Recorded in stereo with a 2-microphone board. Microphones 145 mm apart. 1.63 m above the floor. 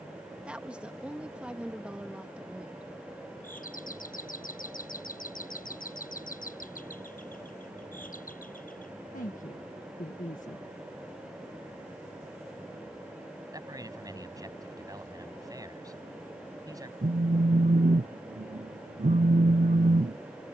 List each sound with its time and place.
0.5 s a woman speaking: 10° right (ahead or behind)
3.4 s a doorbell: 90° left
9.1 s a woman speaking: 70° left (ahead or behind)
13.5 s a man speaking: 25° right (ahead or behind)
17.0 s a phone buzzing: 75° right (ahead or behind)